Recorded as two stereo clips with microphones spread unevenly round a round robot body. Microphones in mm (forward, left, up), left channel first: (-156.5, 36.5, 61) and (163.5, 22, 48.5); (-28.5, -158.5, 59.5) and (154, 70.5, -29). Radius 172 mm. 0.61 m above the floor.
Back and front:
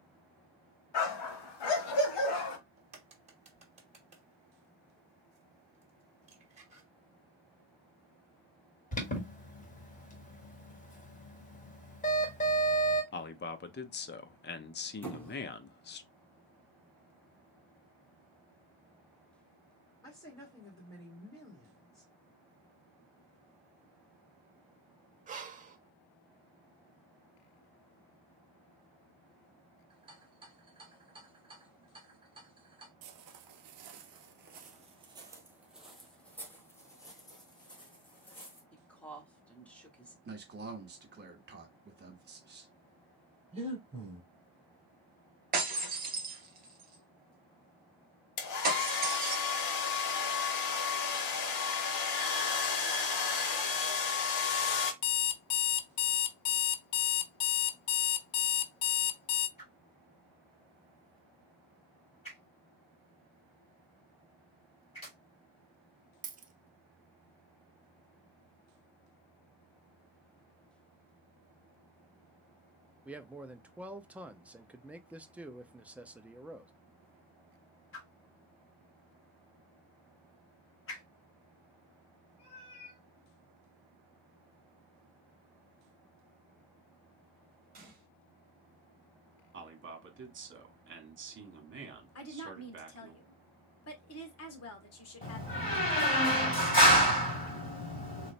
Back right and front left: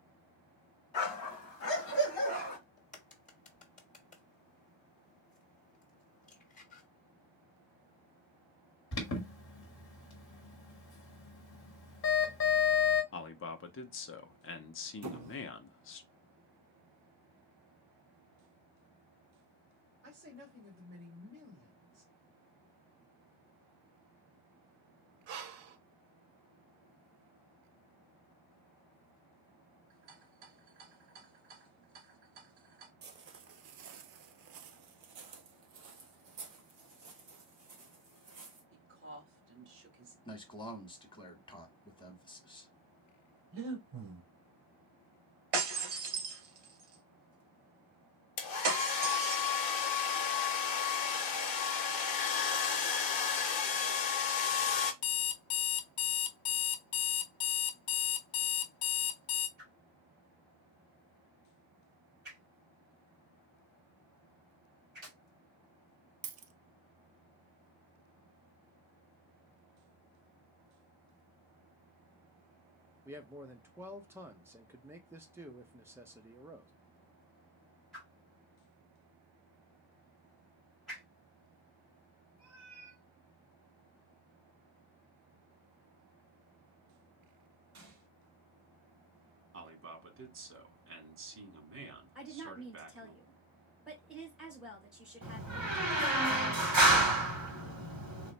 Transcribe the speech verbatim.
Ali Baba did so, and seeing a man... I say nothing of the many millions. He coughed and shook his... Nice clones, declared Tot with emphasis. Hmm. We have more than twelve tons and could make this do if necessity arose. Ali Baba did so, and seeing a man I did not mean to tell you, but it is as well that you should have...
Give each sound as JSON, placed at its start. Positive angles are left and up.
{"t": 0.9, "sound": "a dog barking", "azimuth_deg": -160, "distance_m": 1.5}
{"t": 2.8, "sound": "a crack", "azimuth_deg": -55, "distance_m": 1.3}
{"t": 8.9, "sound": "an alarm", "azimuth_deg": -150, "distance_m": 1.8}
{"t": 13.1, "sound": "a man speaking", "azimuth_deg": -170, "distance_m": 0.6}
{"t": 15.0, "sound": "a squeak", "azimuth_deg": 95, "distance_m": 1.3}
{"t": 20.0, "sound": "a woman speaking", "azimuth_deg": 100, "distance_m": 2.5}
{"t": 25.3, "sound": "breathing", "azimuth_deg": 65, "distance_m": 0.8}
{"t": 29.9, "sound": "a rattle", "azimuth_deg": 70, "distance_m": 1.7}
{"t": 33.0, "sound": "footsteps", "azimuth_deg": -10, "distance_m": 0.9}
{"t": 38.7, "sound": "a woman speaking", "azimuth_deg": 90, "distance_m": 1.5}
{"t": 40.2, "sound": "a man speaking", "azimuth_deg": -40, "distance_m": 1.4}
{"t": 43.5, "sound": "breathing", "azimuth_deg": 70, "distance_m": 2.5}
{"t": 45.5, "sound": "breaking glass", "azimuth_deg": 60, "distance_m": 1.9}
{"t": 48.4, "sound": "a hair dryer", "azimuth_deg": -150, "distance_m": 0.8}
{"t": 55.0, "sound": "an alarm clock", "azimuth_deg": -160, "distance_m": 0.6}
{"t": 59.6, "sound": "a whoosh", "azimuth_deg": 110, "distance_m": 3.0}
{"t": 66.2, "sound": "a dropped coin", "azimuth_deg": 60, "distance_m": 0.9}
{"t": 73.0, "sound": "a man speaking", "azimuth_deg": 75, "distance_m": 0.6}
{"t": 77.9, "sound": "a whoosh", "azimuth_deg": 130, "distance_m": 1.8}
{"t": 82.4, "sound": "a cat meowing", "azimuth_deg": 105, "distance_m": 2.5}
{"t": 87.7, "sound": "a gunshot", "azimuth_deg": 55, "distance_m": 2.0}
{"t": 89.5, "sound": "a man speaking", "azimuth_deg": 45, "distance_m": 1.7}
{"t": 92.2, "sound": "a woman speaking", "azimuth_deg": 135, "distance_m": 1.5}
{"t": 95.2, "sound": "a door slam", "azimuth_deg": 110, "distance_m": 3.0}